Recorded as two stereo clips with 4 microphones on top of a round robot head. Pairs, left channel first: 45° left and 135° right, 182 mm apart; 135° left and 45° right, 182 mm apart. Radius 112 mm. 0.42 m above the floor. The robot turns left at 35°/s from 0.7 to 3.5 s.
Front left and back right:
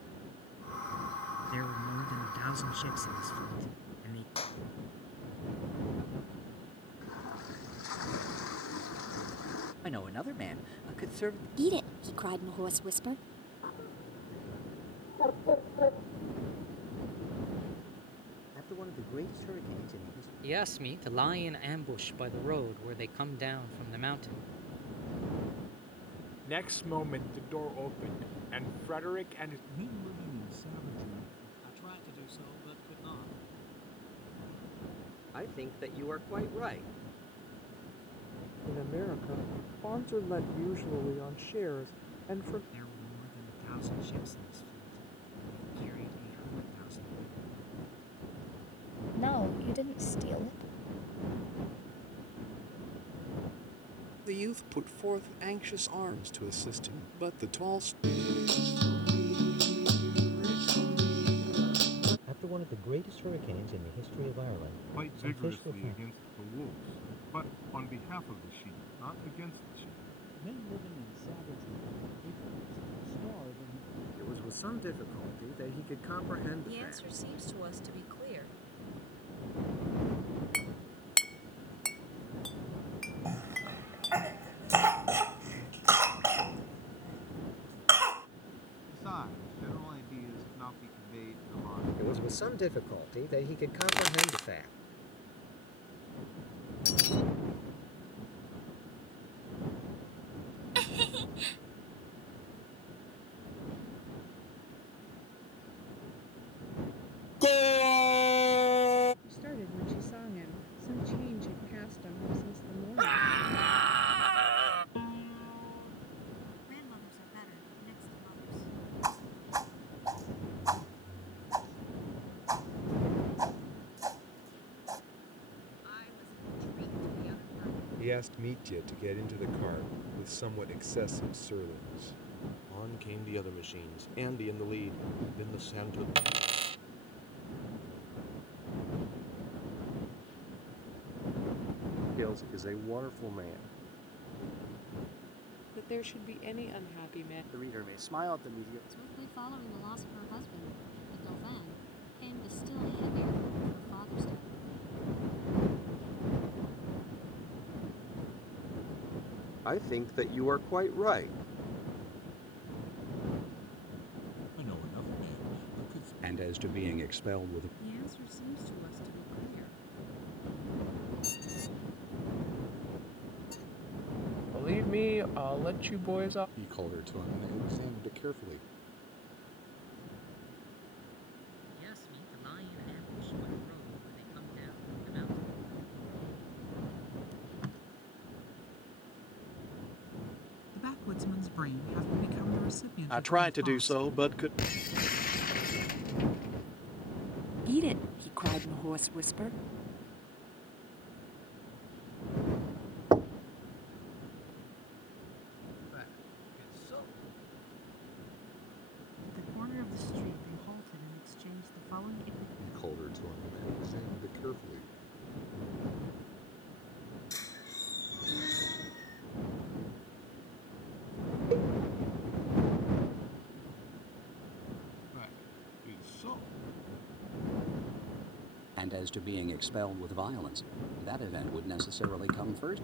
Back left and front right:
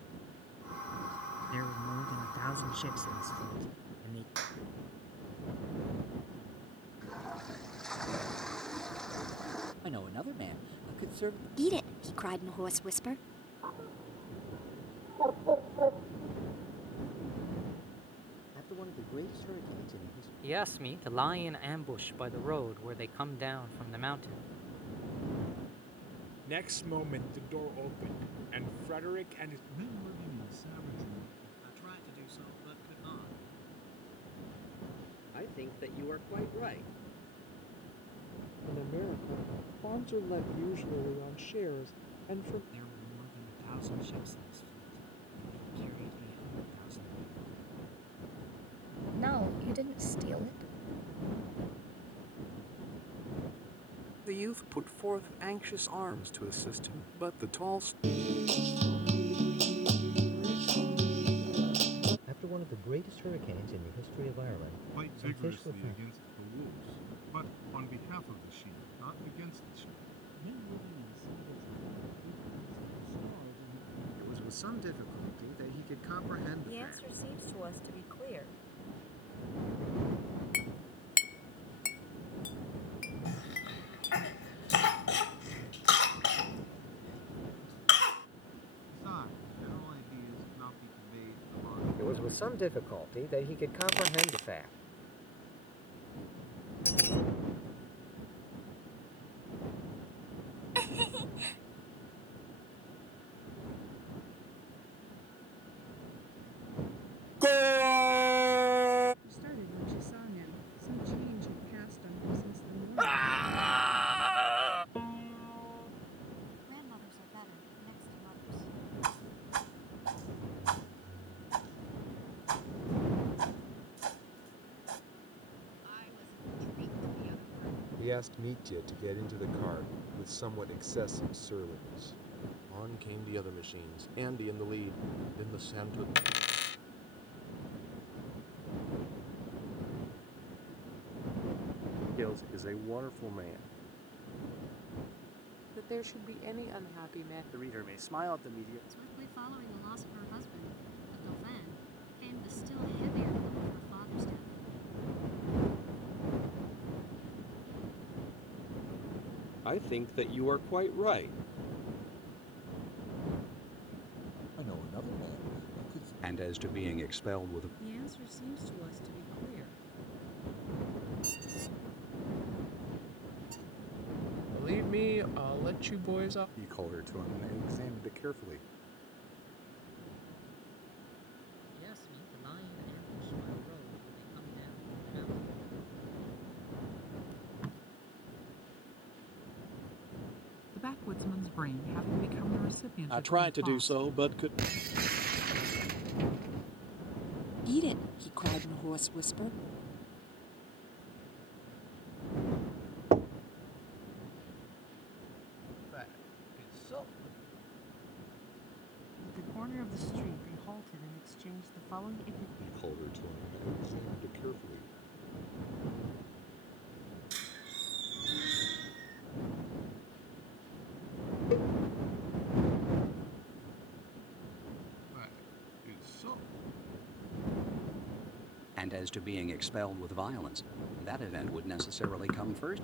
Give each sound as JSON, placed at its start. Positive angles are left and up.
{"t": 1.5, "sound": "a man speaking", "azimuth_deg": 95}
{"t": 4.3, "sound": "a clap", "azimuth_deg": -15}
{"t": 7.0, "sound": "a toilet flushing", "azimuth_deg": 50}
{"t": 9.8, "sound": "a man speaking", "azimuth_deg": -40}
{"t": 11.6, "sound": "a woman speaking", "azimuth_deg": -140}
{"t": 13.6, "sound": "a bird", "azimuth_deg": 20}
{"t": 18.6, "sound": "a man speaking", "azimuth_deg": 95}
{"t": 20.4, "sound": "a man speaking", "azimuth_deg": -120}
{"t": 26.4, "sound": "a man speaking", "azimuth_deg": -35}
{"t": 29.7, "sound": "a man speaking", "azimuth_deg": -75}
{"t": 31.6, "sound": "a man speaking", "azimuth_deg": -20}
{"t": 35.3, "sound": "a woman speaking", "azimuth_deg": 135}
{"t": 38.7, "sound": "a woman speaking", "azimuth_deg": 115}
{"t": 42.7, "sound": "a man speaking", "azimuth_deg": 15}
{"t": 49.1, "sound": "a woman speaking", "azimuth_deg": -5}
{"t": 54.2, "sound": "a man speaking", "azimuth_deg": -120}
{"t": 58.0, "sound": "a guitar", "azimuth_deg": -100}
{"t": 62.3, "sound": "a man speaking", "azimuth_deg": -85}
{"t": 65.0, "sound": "a man speaking", "azimuth_deg": -35}
{"t": 70.4, "sound": "a man speaking", "azimuth_deg": -40}
{"t": 74.2, "sound": "a man speaking", "azimuth_deg": -35}
{"t": 76.7, "sound": "a woman speaking", "azimuth_deg": -145}
{"t": 80.5, "sound": "a clink", "azimuth_deg": 130}
{"t": 83.2, "sound": "a cough", "azimuth_deg": 150}
{"t": 88.9, "sound": "a man speaking", "azimuth_deg": -45}
{"t": 92.0, "sound": "a man speaking", "azimuth_deg": 55}
{"t": 93.8, "sound": "a pop", "azimuth_deg": -50}
{"t": 96.8, "sound": "a bell", "azimuth_deg": 55}
{"t": 100.8, "sound": "a giggle", "azimuth_deg": -120}
{"t": 107.4, "sound": "a shout", "azimuth_deg": 25}
{"t": 109.2, "sound": "a woman speaking", "azimuth_deg": -40}
{"t": 113.0, "sound": "a scream", "azimuth_deg": -130}
{"t": 115.0, "sound": "a piano", "azimuth_deg": 55}
{"t": 116.7, "sound": "a woman speaking", "azimuth_deg": 25}
{"t": 119.0, "sound": "a whoosh", "azimuth_deg": -60}
{"t": 125.8, "sound": "a woman speaking", "azimuth_deg": 10}
{"t": 128.0, "sound": "a man speaking", "azimuth_deg": -105}
{"t": 132.7, "sound": "a man speaking", "azimuth_deg": 5}
{"t": 136.2, "sound": "a dropped coin", "azimuth_deg": 165}
{"t": 142.2, "sound": "a man speaking", "azimuth_deg": -95}
{"t": 145.8, "sound": "a woman speaking", "azimuth_deg": 20}
{"t": 147.5, "sound": "a man speaking", "azimuth_deg": -95}
{"t": 148.9, "sound": "a woman speaking", "azimuth_deg": -20}
{"t": 159.7, "sound": "a woman speaking", "azimuth_deg": 105}
{"t": 164.6, "sound": "a man speaking", "azimuth_deg": 65}
{"t": 166.2, "sound": "a man speaking", "azimuth_deg": -135}
{"t": 167.8, "sound": "a woman speaking", "azimuth_deg": 50}
{"t": 171.2, "sound": "a squeak", "azimuth_deg": 5}
{"t": 174.5, "sound": "a woman speaking", "azimuth_deg": -55}
{"t": 176.6, "sound": "a man speaking", "azimuth_deg": -110}
{"t": 181.7, "sound": "a man speaking", "azimuth_deg": -115}
{"t": 187.3, "sound": "tape being pulled", "azimuth_deg": -125}
{"t": 190.8, "sound": "a woman speaking", "azimuth_deg": 55}
{"t": 193.1, "sound": "a man speaking", "azimuth_deg": -35}
{"t": 194.6, "sound": "breaking glass", "azimuth_deg": 0}
{"t": 197.7, "sound": "a woman speaking", "azimuth_deg": 155}
{"t": 203.1, "sound": "knocking", "azimuth_deg": -80}
{"t": 205.9, "sound": "a man speaking", "azimuth_deg": 50}
{"t": 209.2, "sound": "a woman speaking", "azimuth_deg": -135}
{"t": 212.6, "sound": "a man speaking", "azimuth_deg": 105}
{"t": 217.3, "sound": "a squeak", "azimuth_deg": -30}
{"t": 221.5, "sound": "a cowbell", "azimuth_deg": 160}
{"t": 225.1, "sound": "a man speaking", "azimuth_deg": -10}
{"t": 228.8, "sound": "a man speaking", "azimuth_deg": -125}
{"t": 231.8, "sound": "knocking", "azimuth_deg": -140}